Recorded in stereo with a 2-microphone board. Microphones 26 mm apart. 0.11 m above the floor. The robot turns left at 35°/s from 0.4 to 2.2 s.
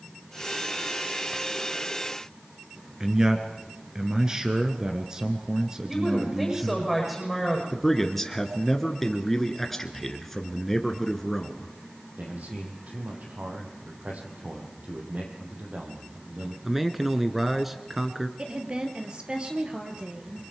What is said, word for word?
And yet, am I sure that at some points I do You wouldn't not think abuse so him? by tomorrow. The brigands have never been really extricated from the neighborhood of Rome. They have seen too much hard, repressive toil to admit of the development of Lilith. A man can only rise, conquer. It had been an especially hard day.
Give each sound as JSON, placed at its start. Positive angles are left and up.
{"t": 3.0, "sound": "a man speaking", "side_deg": -25, "distance_m": 1.2}
{"t": 5.9, "sound": "a woman speaking", "side_deg": -5, "distance_m": 7.5}
{"t": 7.7, "sound": "a man speaking", "side_deg": 10, "distance_m": 1.7}
{"t": 12.2, "sound": "a man speaking", "side_deg": -70, "distance_m": 4.0}
{"t": 16.6, "sound": "a man speaking", "side_deg": -10, "distance_m": 1.1}
{"t": 18.4, "sound": "a woman speaking", "side_deg": -35, "distance_m": 2.5}